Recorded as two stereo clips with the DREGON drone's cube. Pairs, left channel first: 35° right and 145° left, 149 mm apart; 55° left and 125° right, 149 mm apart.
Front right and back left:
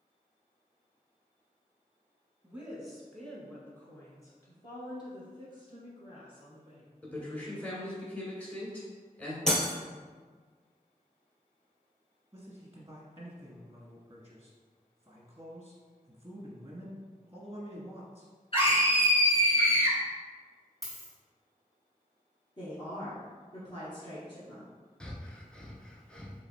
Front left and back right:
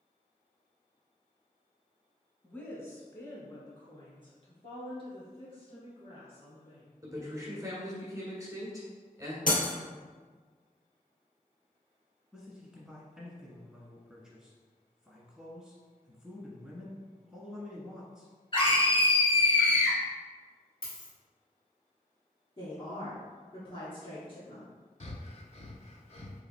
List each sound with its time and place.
2.4 s a woman speaking: 100° left, 1.1 m; by 6.9 s 10° left, 2.5 m
7.0 s a man speaking: 100° right, 1.3 m
9.5 s breaking glass: 50° left, 1.2 m
12.3 s a man speaking: 155° left, 1.1 m
18.5 s a scream: 10° left, 2.0 m
20.8 s a dropped coin: 55° left, 1.8 m
22.6 s a woman speaking: 15° left, 1.6 m
25.0 s breathing: 50° left, 0.5 m